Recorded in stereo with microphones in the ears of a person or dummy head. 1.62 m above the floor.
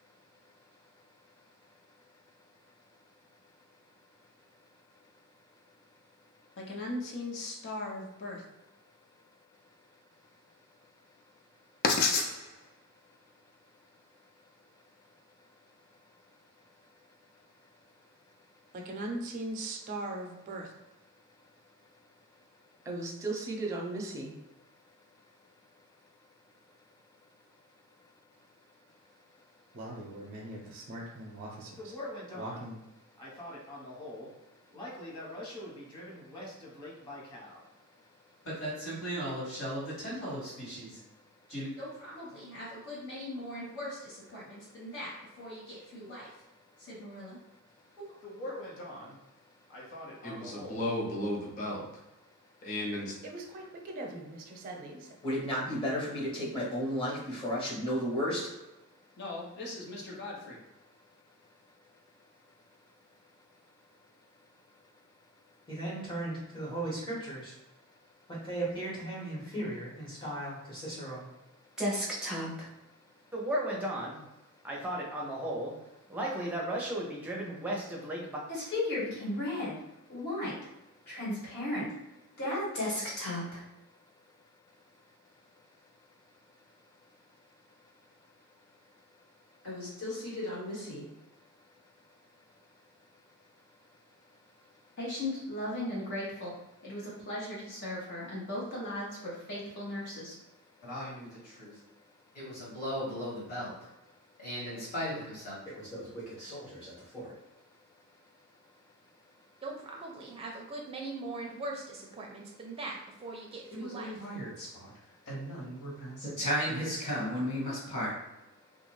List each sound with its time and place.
6.6 s a woman speaking: 70° left (ahead or behind), 0.8 m
11.8 s writing: 55° left (ahead or behind), 0.6 m
18.7 s a woman speaking: 40° right (ahead or behind), 0.6 m
22.9 s a woman speaking: 15° right (ahead or behind), 0.6 m
29.7 s a man speaking: 40° right (ahead or behind), 0.7 m
31.8 s a man speaking: 30° left (ahead or behind), 1.1 m
38.5 s a man speaking: 60° left (ahead or behind), 1.7 m
41.8 s a woman speaking: 70° left (ahead or behind), 1.8 m
48.2 s a man speaking: 65° left (ahead or behind), 1.0 m
50.2 s a man speaking: 45° left (ahead or behind), 0.9 m
53.2 s a woman speaking: 40° right (ahead or behind), 0.7 m
55.2 s a man speaking: 35° left (ahead or behind), 0.9 m
59.2 s a man speaking: 65° left (ahead or behind), 0.9 m
65.7 s a man speaking: 15° left (ahead or behind), 1.1 m
71.8 s a woman speaking: 10° right (ahead or behind), 0.7 m
73.3 s a man speaking: 15° right (ahead or behind), 0.6 m
78.5 s a woman speaking: 65° left (ahead or behind), 1.4 m
82.7 s a woman speaking: 65° left (ahead or behind), 1.7 m
89.6 s a woman speaking: 65° left (ahead or behind), 1.6 m
95.0 s a woman speaking: 50° left (ahead or behind), 0.9 m
100.8 s a man speaking: 50° left (ahead or behind), 1.5 m
102.3 s a man speaking: 40° left (ahead or behind), 1.4 m
105.7 s a man speaking: 25° left (ahead or behind), 1.2 m
109.6 s a woman speaking: 35° right (ahead or behind), 0.5 m
113.7 s a man speaking: 70° left (ahead or behind), 1.6 m
116.2 s a man speaking: 45° left (ahead or behind), 1.5 m